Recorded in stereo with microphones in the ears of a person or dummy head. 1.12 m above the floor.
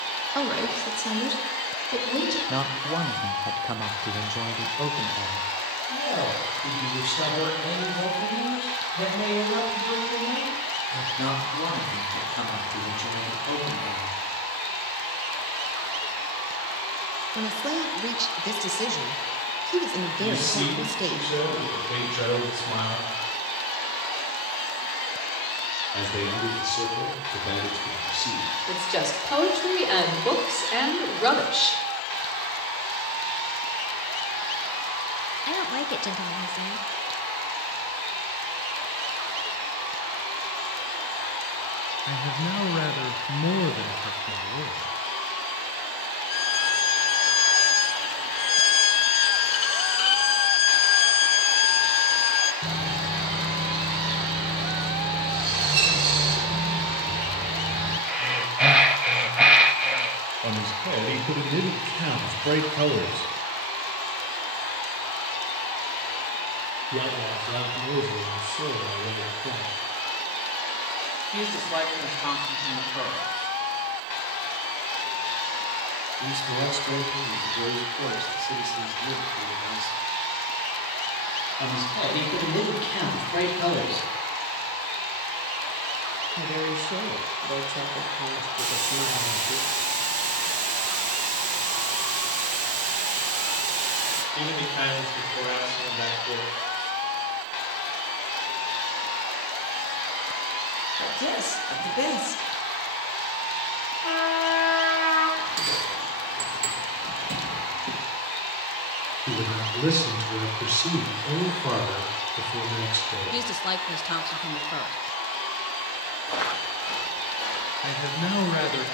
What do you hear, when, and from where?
0.3 s a woman speaking: centre (ahead or behind), 2 m; by 2.4 s 25° left (ahead or behind), 3.5 m
2.5 s a man speaking: 15° right (ahead or behind), 0.8 m
5.9 s a man speaking: 65° left (ahead or behind), 7 m
11.2 s a man speaking: 70° left (ahead or behind), 3.5 m
17.4 s a woman speaking: 20° right (ahead or behind), 1.1 m
20.2 s a man speaking: 80° left, 7.5 m
25.9 s a man speaking: 35° left (ahead or behind), 2.0 m
28.7 s a woman speaking: 5° left (ahead or behind), 3 m
35.5 s a woman speaking: 40° left (ahead or behind), 0.7 m
42.1 s a man speaking: 70° left (ahead or behind), 0.6 m
46.3 s a violin: 30° left (ahead or behind), 0.7 m
52.6 s sawing: 25° right (ahead or behind), 2 m
58.1 s breathing: 5° right (ahead or behind), 1.1 m
60.4 s a man speaking: 40° right (ahead or behind), 1.4 m
66.9 s a man speaking: 35° right (ahead or behind), 1.3 m
71.3 s a woman speaking: 10° left (ahead or behind), 2.5 m
76.2 s a man speaking: 85° right, 1.6 m
81.6 s a man speaking: 55° left (ahead or behind), 3 m
86.4 s a woman speaking: 35° right (ahead or behind), 1.3 m
88.6 s a hiss: 35° right (ahead or behind), 1.0 m
94.3 s a man speaking: 35° left (ahead or behind), 3 m
101.0 s a woman speaking: 65° left (ahead or behind), 2 m
104.0 s a trumpet: 40° left (ahead or behind), 4 m
105.4 s a bell: 55° right (ahead or behind), 1.8 m
109.3 s a man speaking: 10° right (ahead or behind), 3 m
113.3 s a woman speaking: 25° left (ahead or behind), 0.6 m
116.3 s footsteps: 30° left (ahead or behind), 4.5 m; by 117.7 s 20° left (ahead or behind), 5 m
117.8 s a man speaking: 45° left (ahead or behind), 1.3 m